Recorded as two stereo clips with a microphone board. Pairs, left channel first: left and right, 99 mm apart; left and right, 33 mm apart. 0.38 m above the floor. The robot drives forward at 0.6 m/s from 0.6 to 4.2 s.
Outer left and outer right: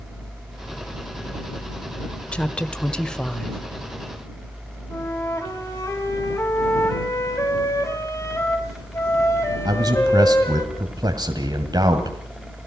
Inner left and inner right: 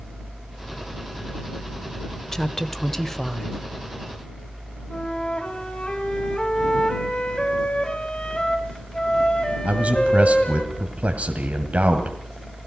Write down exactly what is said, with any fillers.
Chapter twenty-five. I was oppressed with perplexity and doubt.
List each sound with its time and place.
2.3 s a woman speaking: 10° left (ahead or behind), 0.9 m; by 3.6 s 5° left (ahead or behind), 1.4 m
4.9 s a flute: 30° left (ahead or behind), 2 m
9.7 s a man speaking: 45° right (ahead or behind), 1.9 m